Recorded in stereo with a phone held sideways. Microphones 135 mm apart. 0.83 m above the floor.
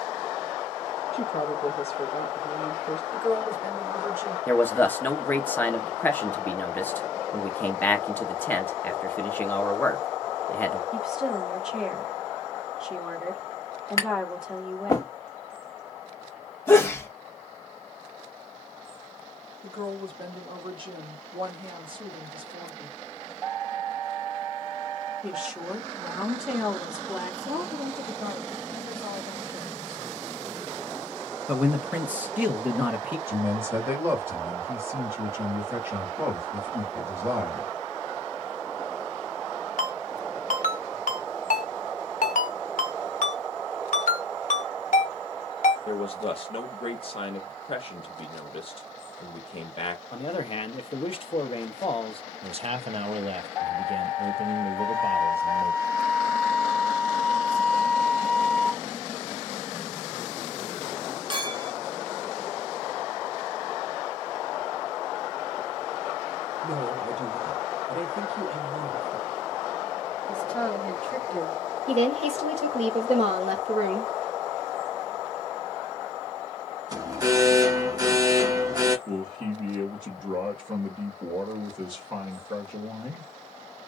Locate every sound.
1.1 s a woman speaking: 45° left (ahead or behind), 1.2 m
3.1 s a woman speaking: 20° right (ahead or behind), 2 m
4.5 s a man speaking: 15° left (ahead or behind), 0.9 m
10.9 s a woman speaking: 5° right (ahead or behind), 1.7 m
14.0 s tapping: 25° left (ahead or behind), 0.9 m
16.7 s a sneeze: 15° left (ahead or behind), 0.7 m
19.6 s a woman speaking: 40° right (ahead or behind), 1.6 m
25.2 s a woman speaking: 5° right (ahead or behind), 1.7 m
27.5 s a woman speaking: 30° right (ahead or behind), 1.7 m
31.5 s a man speaking: 10° right (ahead or behind), 0.9 m
33.3 s a man speaking: 20° right (ahead or behind), 1.5 m
39.8 s a ringtone: 75° left (ahead or behind), 0.8 m
45.9 s a man speaking: 45° left (ahead or behind), 1.1 m
50.1 s a man speaking: 45° left (ahead or behind), 0.7 m
52.4 s a man speaking: 50° right (ahead or behind), 0.6 m
54.8 s a flute: 5° left (ahead or behind), 1.9 m
61.3 s a clink: 35° right (ahead or behind), 0.8 m
66.6 s a woman speaking: 50° right (ahead or behind), 1.1 m
70.3 s a woman speaking: 10° left (ahead or behind), 1.2 m
71.9 s a woman speaking: 50° right (ahead or behind), 1.4 m
76.9 s an alarm: 25° right (ahead or behind), 1.0 m
79.1 s a man speaking: 35° right (ahead or behind), 1.2 m